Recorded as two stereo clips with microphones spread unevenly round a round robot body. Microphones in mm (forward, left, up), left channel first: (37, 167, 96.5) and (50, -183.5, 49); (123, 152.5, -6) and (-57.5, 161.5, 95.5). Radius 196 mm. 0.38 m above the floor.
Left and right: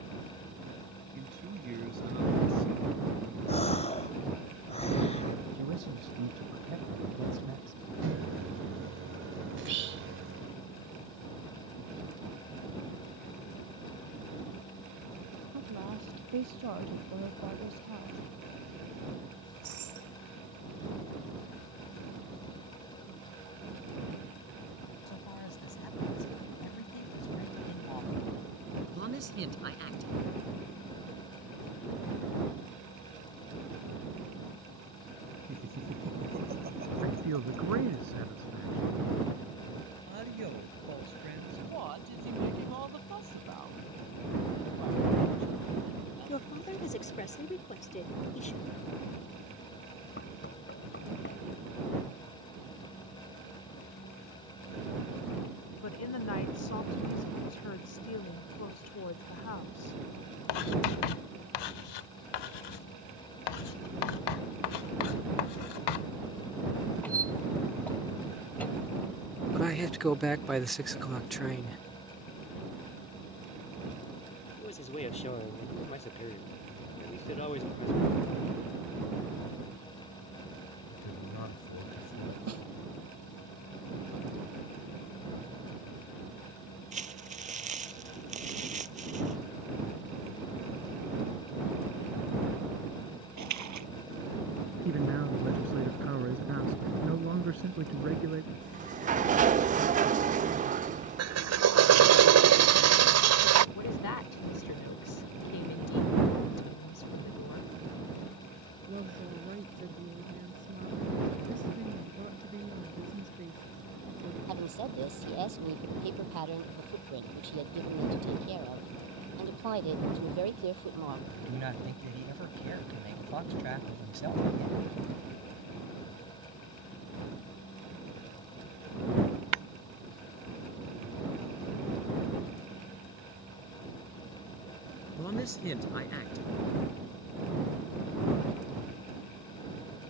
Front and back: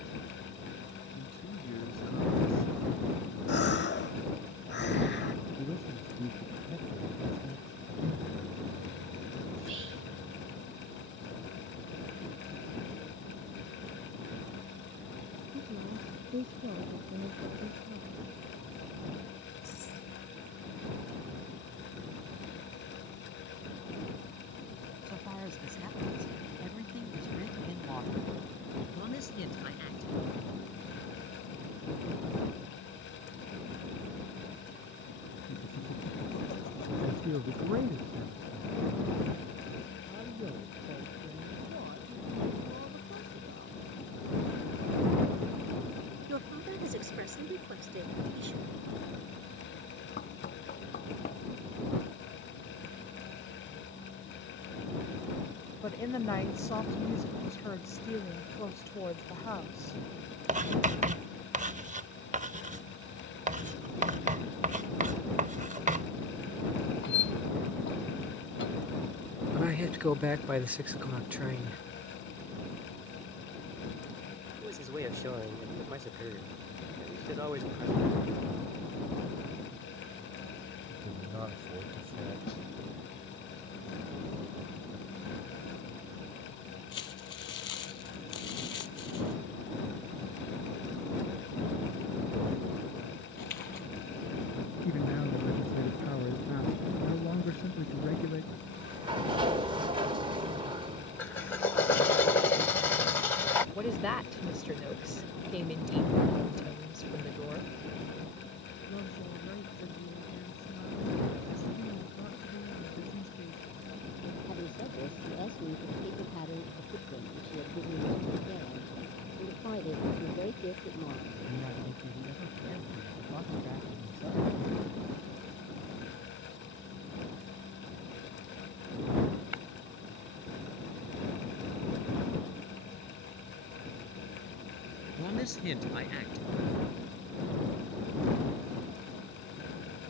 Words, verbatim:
In two years, another similar problem emerged in China. Regulators need to protect them against Mexico. At last, they started when her father's house. So far as this happens, everything is written in marble. On this hint, I act. I feel the greatest satisfaction. Adios, false friends. What did you make all the fuss about? Your father has expressly requested he should. But in the night, soft music was heard stealing close towards the house. But I have to go back by the six o'clock train. It was his way of showing that he was my superior. He should always punish me. He could not afford to flex. Even now, the legislative power is vast, no longer simply to regulate. What is that, Mister Noakes? Came in deep tones from the door. Love's all right, said the old man, smiling. This thing has got to be on a business basis. Having said this, he asked me to take a pattern of the footprint which he had given me to take care of, and applied it to a very clear footmark. I do not think that he ever cared to make a fox trap of himself. On this hint, I act.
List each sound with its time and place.
1.1 s a man speaking: 25° right
3.5 s a gasp: 20° left
5.5 s a man speaking: 90° right
8.0 s a microwave: 130° right
9.5 s whispering: 135° right
15.5 s a woman speaking: 120° right
19.4 s keys jangling: 50° right
25.1 s a man speaking: 80° left
28.9 s a man speaking: 30° right
35.5 s laughter: 25° right
37.0 s a man speaking: 130° right
40.1 s a man speaking: 110° right
41.7 s a woman speaking: 125° right
46.3 s a woman speaking: 160° left
50.2 s knocking: 30° left
55.8 s a woman speaking: 45° left
60.5 s writing: 110° left
67.0 s a squeak: 5° left
69.5 s a man speaking: 15° right
74.6 s a man speaking: 30° left
80.9 s a man speaking: 100° left
82.5 s a snare drum: 40° right
86.9 s crumpling: 20° right
93.4 s a splash: 50° right
94.8 s a man speaking: 35° right
98.6 s a sliding door: 80° right
101.2 s a drill: 60° right
103.8 s a woman speaking: 65° left
108.9 s a woman speaking: 20° right
114.5 s a woman speaking: 70° right
121.3 s a man speaking: 90° right
129.5 s tapping: 90° right
135.1 s a man speaking: 10° left